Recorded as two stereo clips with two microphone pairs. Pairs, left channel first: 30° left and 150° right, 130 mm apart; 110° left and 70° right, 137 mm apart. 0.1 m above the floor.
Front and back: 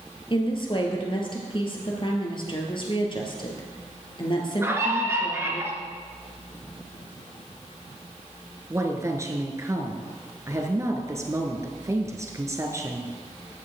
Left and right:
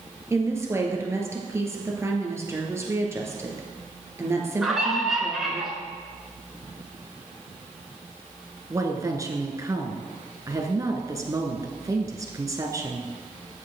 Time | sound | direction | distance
0.3 | a woman speaking | 5° right | 2 m
4.6 | a scream | 145° right | 1.8 m
8.7 | a woman speaking | 105° right | 1.4 m